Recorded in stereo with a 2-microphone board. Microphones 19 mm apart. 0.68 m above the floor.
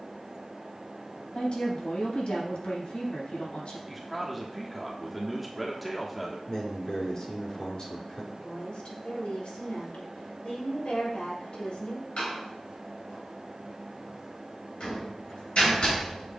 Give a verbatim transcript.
My dear boy, you'll be down with brain fever if you don't watch it. He's proud as a peacock with a new spread of tail feather. Men in various uniforms were cut. Boys took their leave soon after, leaving the bear back to his new...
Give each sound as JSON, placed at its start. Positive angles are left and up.
{"t": 1.3, "sound": "a woman speaking", "side_deg": 60, "distance_m": 4.0}
{"t": 3.9, "sound": "a man speaking", "side_deg": -5, "distance_m": 1.3}
{"t": 6.5, "sound": "a man speaking", "side_deg": 35, "distance_m": 1.8}
{"t": 8.3, "sound": "a woman speaking", "side_deg": 65, "distance_m": 3.0}
{"t": 12.2, "sound": "a door slam", "side_deg": 65, "distance_m": 3.0}